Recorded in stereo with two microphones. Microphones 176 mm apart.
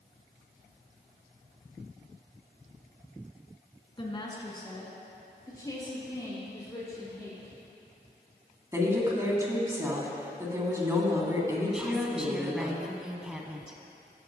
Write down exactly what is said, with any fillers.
The Master said, "The chasing pain is rich in hate." Then he declared to himself that there was no longer any cheer of cheer in the encampment.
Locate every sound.
4.0 s a woman speaking: 30° left (ahead or behind), 1.6 m; by 7.5 s 20° left (ahead or behind), 5.5 m
8.7 s a woman speaking: 15° right (ahead or behind), 1.7 m
11.7 s a woman speaking: 5° right (ahead or behind), 1.0 m